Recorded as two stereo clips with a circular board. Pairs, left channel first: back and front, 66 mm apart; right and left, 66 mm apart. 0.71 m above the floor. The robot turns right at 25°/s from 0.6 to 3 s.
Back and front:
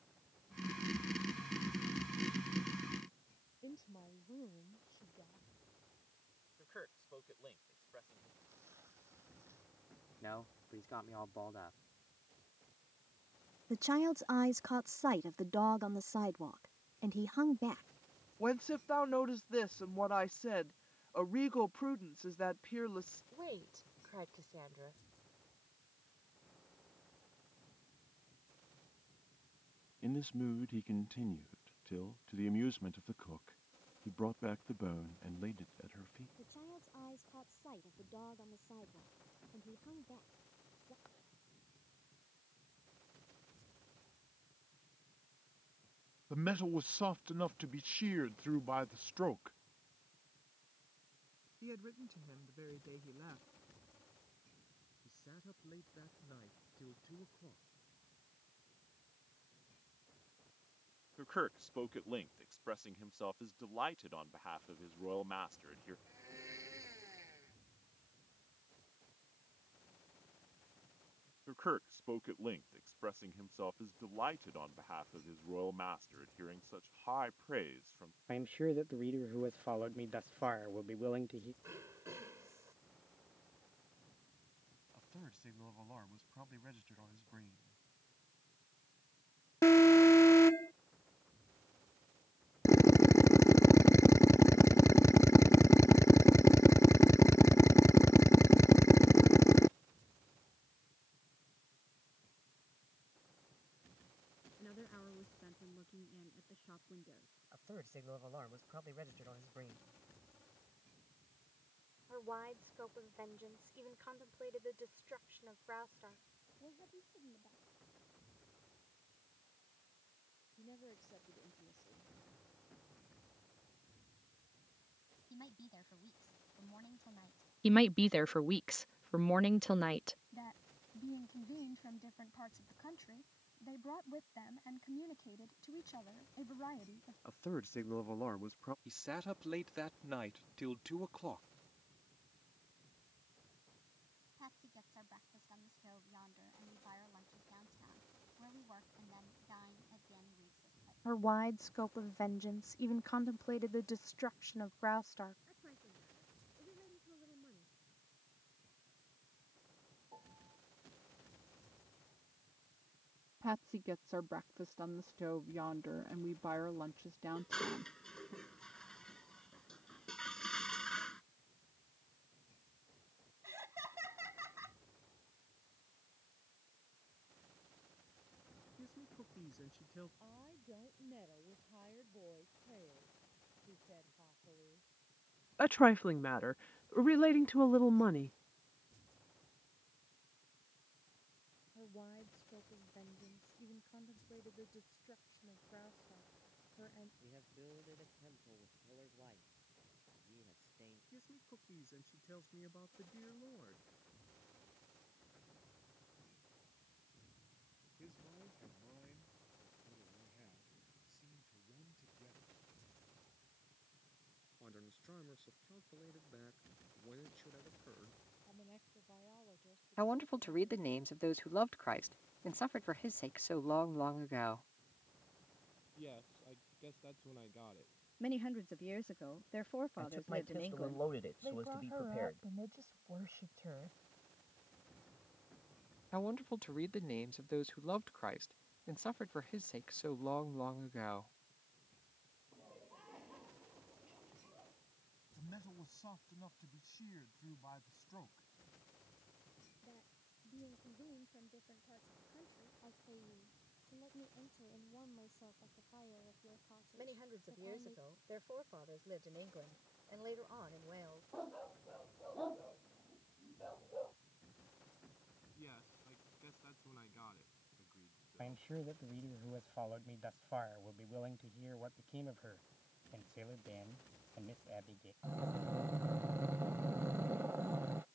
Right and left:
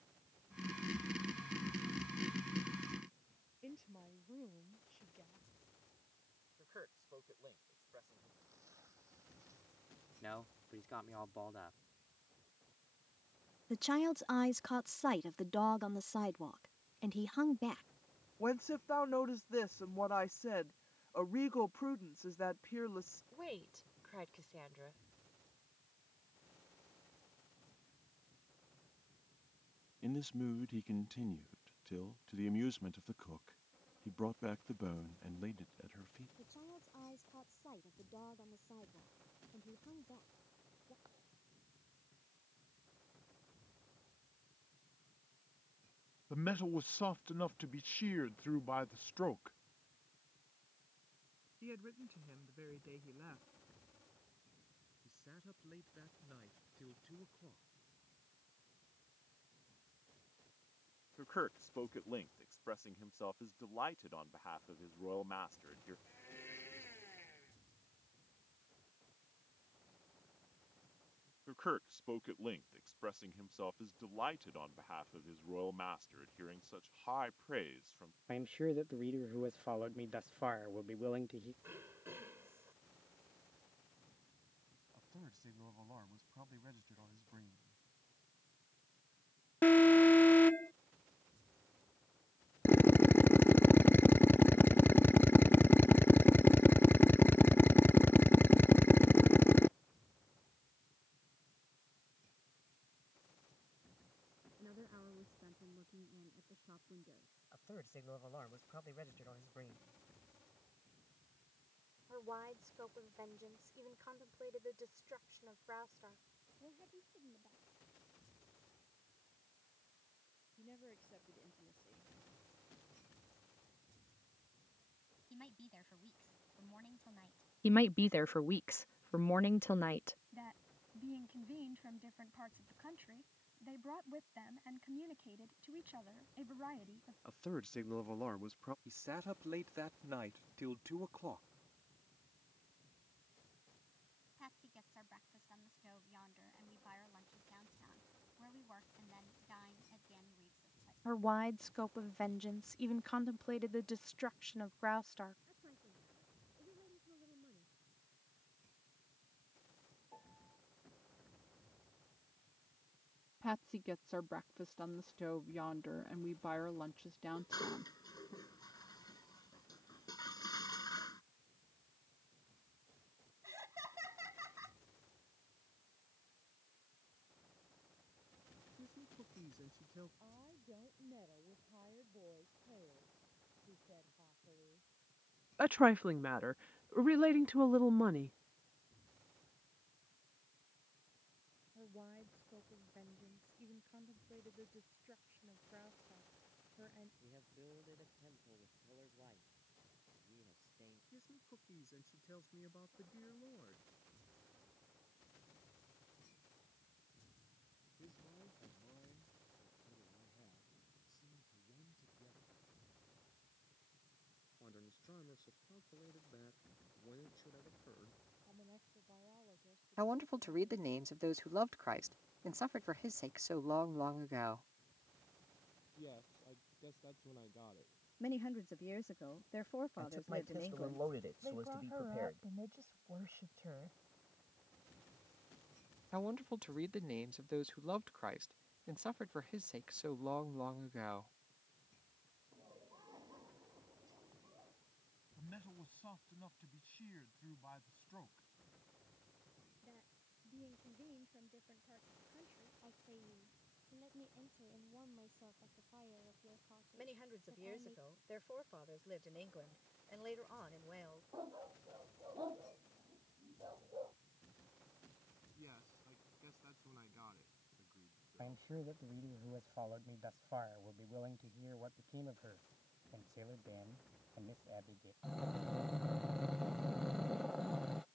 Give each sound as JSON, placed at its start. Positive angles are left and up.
{"t": 3.6, "sound": "a woman speaking", "azimuth_deg": -175}
{"t": 6.6, "sound": "a man speaking", "azimuth_deg": 110}
{"t": 8.4, "sound": "tearing paper", "azimuth_deg": 50}
{"t": 10.2, "sound": "a man speaking", "azimuth_deg": -165}
{"t": 13.7, "sound": "a woman speaking", "azimuth_deg": 0}
{"t": 18.4, "sound": "a woman speaking", "azimuth_deg": -115}
{"t": 23.3, "sound": "a woman speaking", "azimuth_deg": 0}
{"t": 30.0, "sound": "a man speaking", "azimuth_deg": -170}
{"t": 36.4, "sound": "a woman speaking", "azimuth_deg": -130}
{"t": 41.0, "sound": "writing", "azimuth_deg": 110}
{"t": 46.3, "sound": "a man speaking", "azimuth_deg": -50}
{"t": 51.6, "sound": "a woman speaking", "azimuth_deg": 30}
{"t": 55.0, "sound": "a man speaking", "azimuth_deg": 170}
{"t": 61.2, "sound": "a man speaking", "azimuth_deg": -80}
{"t": 66.1, "sound": "a blender", "azimuth_deg": -40}
{"t": 71.5, "sound": "a man speaking", "azimuth_deg": 15}
{"t": 78.3, "sound": "a man speaking", "azimuth_deg": 35}
{"t": 81.6, "sound": "throat clearing", "azimuth_deg": 40}
{"t": 84.9, "sound": "a man speaking", "azimuth_deg": 80}
{"t": 89.6, "sound": "an alarm", "azimuth_deg": -145}
{"t": 92.7, "sound": "a drill", "azimuth_deg": -145}
{"t": 104.6, "sound": "a woman speaking", "azimuth_deg": 105}
{"t": 107.5, "sound": "a man speaking", "azimuth_deg": -45}
{"t": 112.1, "sound": "a woman speaking", "azimuth_deg": 60}
{"t": 116.6, "sound": "a woman speaking", "azimuth_deg": 155}
{"t": 120.6, "sound": "a woman speaking", "azimuth_deg": -160}
{"t": 125.3, "sound": "a woman speaking", "azimuth_deg": -165}
{"t": 127.6, "sound": "a woman speaking", "azimuth_deg": -100}
{"t": 130.3, "sound": "a woman speaking", "azimuth_deg": 155}
{"t": 137.2, "sound": "a man speaking", "azimuth_deg": -165}
{"t": 138.8, "sound": "a man speaking", "azimuth_deg": 80}
{"t": 144.4, "sound": "a woman speaking", "azimuth_deg": 10}
{"t": 151.1, "sound": "a woman speaking", "azimuth_deg": -170}
{"t": 155.5, "sound": "a woman speaking", "azimuth_deg": 80}
{"t": 160.1, "sound": "a piano", "azimuth_deg": -10}
{"t": 163.4, "sound": "a woman speaking", "azimuth_deg": -10}
{"t": 167.3, "sound": "dishes clattering", "azimuth_deg": -100}
{"t": 173.4, "sound": "laughter", "azimuth_deg": 50}
{"t": 178.8, "sound": "a man speaking", "azimuth_deg": 90}
{"t": 180.2, "sound": "a woman speaking", "azimuth_deg": 70}
{"t": 185.6, "sound": "a woman speaking", "azimuth_deg": 135}
{"t": 191.8, "sound": "a woman speaking", "azimuth_deg": 150}
{"t": 197.2, "sound": "a man speaking", "azimuth_deg": 50}
{"t": 201.1, "sound": "a man speaking", "azimuth_deg": -130}
{"t": 208.0, "sound": "a man speaking", "azimuth_deg": -85}
{"t": 214.6, "sound": "a man speaking", "azimuth_deg": -95}
{"t": 218.5, "sound": "a woman speaking", "azimuth_deg": 100}
{"t": 220.0, "sound": "a man speaking", "azimuth_deg": 125}
{"t": 226.0, "sound": "a man speaking", "azimuth_deg": -105}
{"t": 228.2, "sound": "a woman speaking", "azimuth_deg": -115}
{"t": 230.0, "sound": "a man speaking", "azimuth_deg": 125}
{"t": 231.4, "sound": "a woman speaking", "azimuth_deg": 45}
{"t": 236.1, "sound": "a man speaking", "azimuth_deg": 140}
{"t": 242.5, "sound": "laughter", "azimuth_deg": 75}
{"t": 245.4, "sound": "a man speaking", "azimuth_deg": -155}
{"t": 249.8, "sound": "a woman speaking", "azimuth_deg": 155}
{"t": 252.8, "sound": "a woman speaking", "azimuth_deg": 150}
{"t": 257.0, "sound": "a woman speaking", "azimuth_deg": 0}
{"t": 261.3, "sound": "a dog barking", "azimuth_deg": 95}
{"t": 265.6, "sound": "a man speaking", "azimuth_deg": 130}
{"t": 268.4, "sound": "a man speaking", "azimuth_deg": 80}
{"t": 275.2, "sound": "breathing", "azimuth_deg": 10}